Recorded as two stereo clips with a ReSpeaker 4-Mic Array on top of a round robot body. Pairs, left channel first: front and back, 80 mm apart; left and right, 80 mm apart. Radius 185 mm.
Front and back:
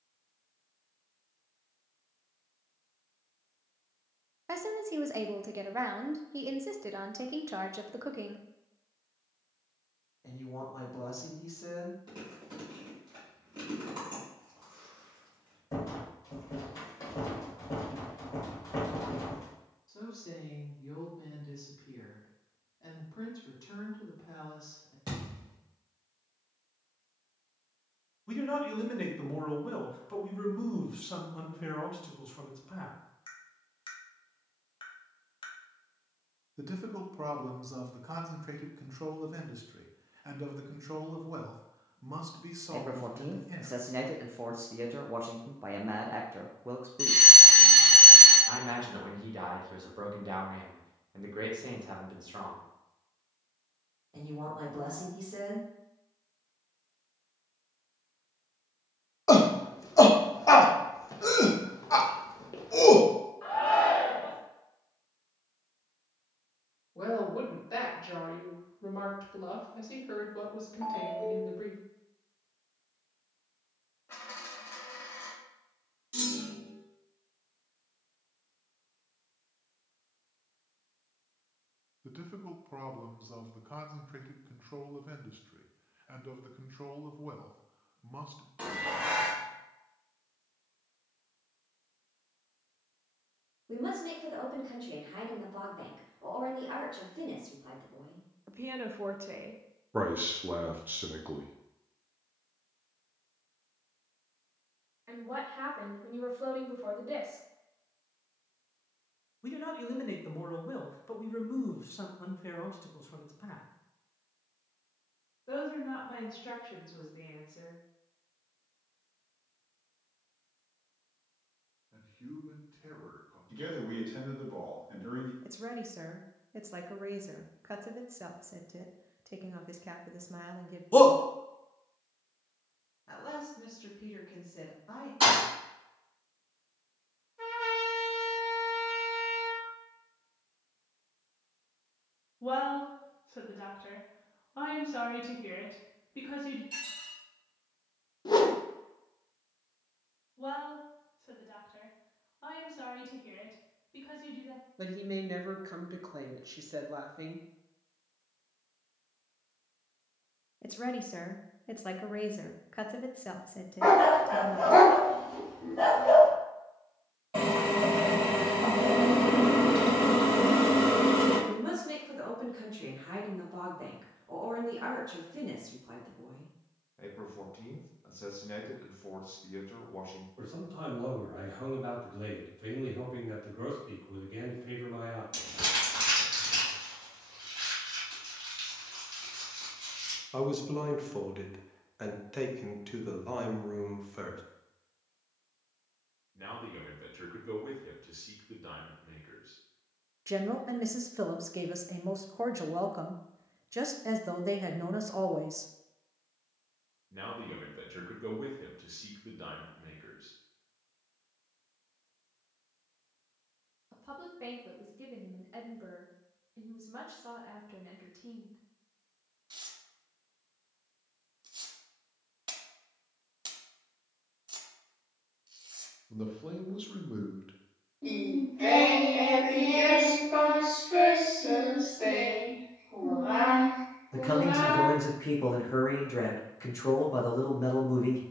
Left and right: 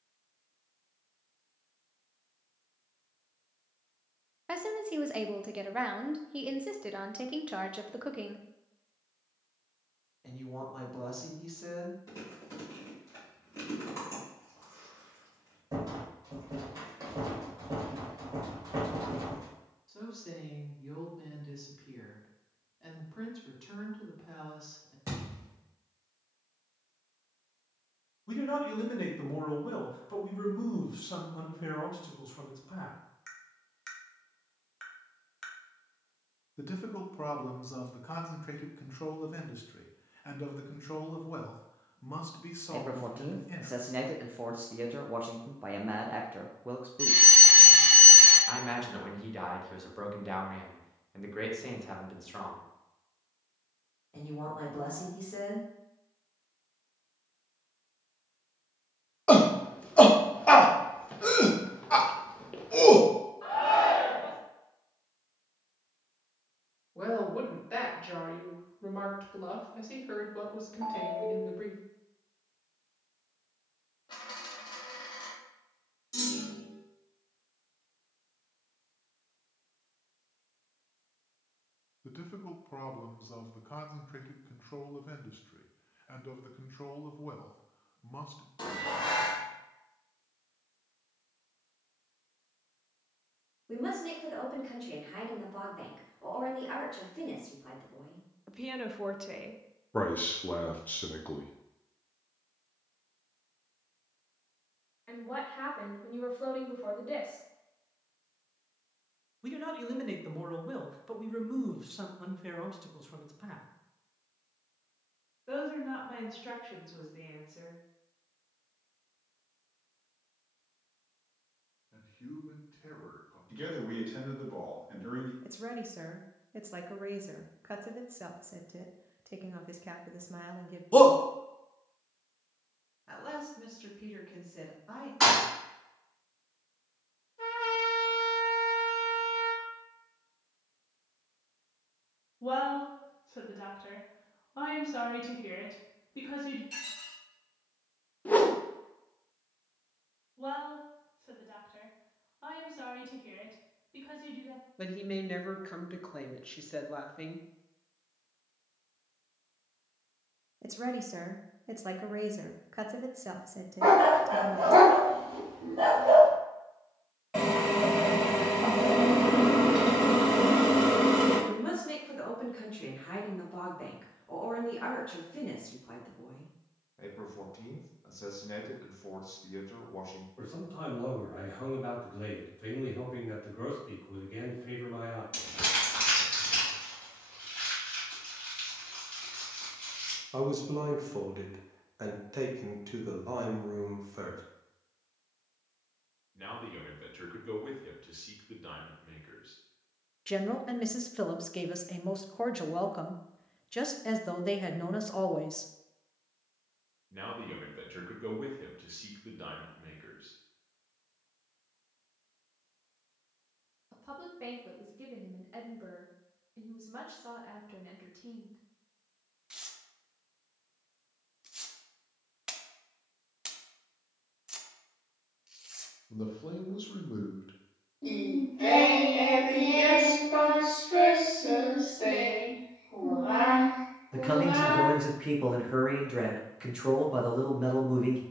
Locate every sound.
4.5 s a woman speaking: 160° right, 0.5 m
10.2 s a woman speaking: 5° left, 1.1 m
12.1 s chewing: 145° left, 1.7 m
15.7 s a rattle: 50° right, 1.1 m
19.9 s a woman speaking: 5° left, 1.6 m
25.1 s a thud: 145° right, 0.6 m
28.3 s a man speaking: 80° left, 1.0 m
33.3 s tapping: 5° left, 0.7 m
36.6 s a man speaking: 140° left, 0.7 m
42.7 s a man speaking: 145° right, 0.6 m
47.0 s a fire alarm: 95° right, 1.6 m
48.5 s a man speaking: 175° left, 1.0 m
54.1 s a woman speaking: 155° left, 1.7 m
59.3 s a shout: 20° left, 0.7 m
63.4 s a shout: 70° left, 1.3 m
67.0 s a woman speaking: 20° left, 1.4 m
70.8 s a ringtone: 65° right, 0.8 m
74.1 s a dropped coin: 60° left, 0.5 m
76.1 s a clunk: 120° left, 1.5 m
82.0 s a man speaking: 130° left, 0.6 m
88.6 s dishes clattering: 105° left, 0.8 m
93.7 s a woman speaking: straight behind, 1.7 m
98.5 s a woman speaking: 170° right, 0.6 m
99.9 s a man speaking: 135° left, 0.5 m
105.1 s a woman speaking: 150° left, 1.3 m
109.4 s a man speaking: 5° right, 0.8 m
115.5 s a woman speaking: 5° left, 1.2 m
121.9 s a man speaking: 135° left, 1.4 m
123.5 s a man speaking: 160° right, 1.6 m
125.4 s a woman speaking: 140° right, 0.6 m
130.9 s a shout: 40° left, 0.7 m
133.1 s a woman speaking: 5° left, 1.0 m
135.2 s a thud: 175° left, 1.5 m
137.4 s a trumpet: 95° left, 1.2 m
142.4 s a woman speaking: 60° left, 0.9 m
146.7 s dishes clattering: straight behind, 1.6 m
148.2 s a whoosh: 25° left, 0.5 m
150.4 s a woman speaking: 30° right, 1.3 m
154.8 s a woman speaking: 165° left, 0.6 m
160.6 s a woman speaking: 65° right, 0.6 m
163.8 s a dog barking: 80° right, 1.0 m
167.3 s a drill: 175° right, 2.0 m
171.5 s a woman speaking: 160° left, 1.0 m
177.0 s a man speaking: 55° left, 0.8 m
180.4 s a man speaking: 155° left, 1.8 m
185.3 s crumpling: 165° left, 2.0 m
190.3 s a man speaking: 95° right, 0.8 m
196.3 s a man speaking: 165° right, 1.2 m
200.3 s a woman speaking: 165° left, 0.5 m
207.1 s a man speaking: 150° right, 0.8 m
213.9 s a woman speaking: 140° right, 0.9 m
219.5 s tearing paper: 170° right, 0.5 m
226.1 s a man speaking: 100° left, 0.8 m
228.0 s singing: 110° left, 1.1 m
234.1 s a man speaking: 20° right, 1.0 m